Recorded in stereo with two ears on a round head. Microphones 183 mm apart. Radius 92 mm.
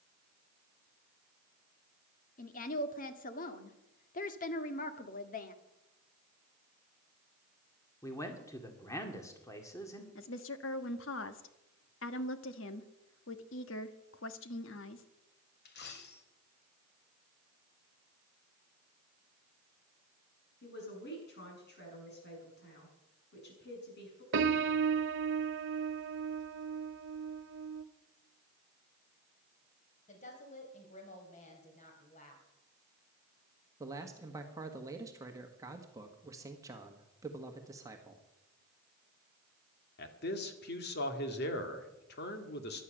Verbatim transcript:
In annual plants alone, there has been a remarkable advance. We went to the grandest places and... As Mister Irwin paused, Adam looked at him with eager, questioning eyes. It was a week trying to tread on this fabled town, which appeared to be full... The desolate and grim old man did not relax. The last and by far the latest writer of God's book was Saint John, the beloved disciple. At this, Pew saw his error, turned with a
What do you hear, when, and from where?
2.4 s a woman speaking: 45° left (ahead or behind), 1.6 m
8.0 s a man speaking: 15° left (ahead or behind), 2 m
10.2 s a woman speaking: 65° left (ahead or behind), 1.3 m
15.7 s a dropped coin: 50° left (ahead or behind), 2 m
20.6 s a man speaking: 55° left (ahead or behind), 7 m
24.3 s a piano: 60° right (ahead or behind), 0.9 m
30.1 s a woman speaking: 40° left (ahead or behind), 4 m
33.8 s a man speaking: 15° right (ahead or behind), 1.4 m
40.0 s a man speaking: 50° left (ahead or behind), 2 m